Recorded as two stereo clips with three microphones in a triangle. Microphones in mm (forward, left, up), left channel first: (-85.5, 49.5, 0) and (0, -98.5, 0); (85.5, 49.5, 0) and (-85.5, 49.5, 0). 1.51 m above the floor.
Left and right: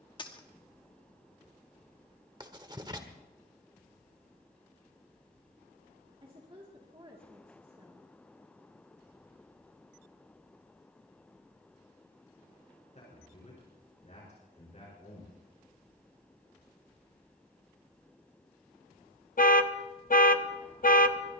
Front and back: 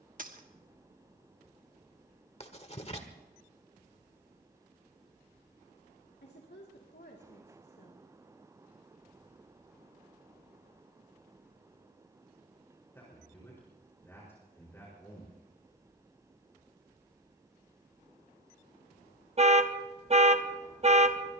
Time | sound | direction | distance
0.2 | a dropped coin | 175° left | 1.4 m
2.4 | writing | 15° right | 1.4 m
6.2 | a woman speaking | straight ahead | 2.5 m
12.9 | a man speaking | 75° left | 4.5 m
19.4 | an alarm | 135° left | 1.1 m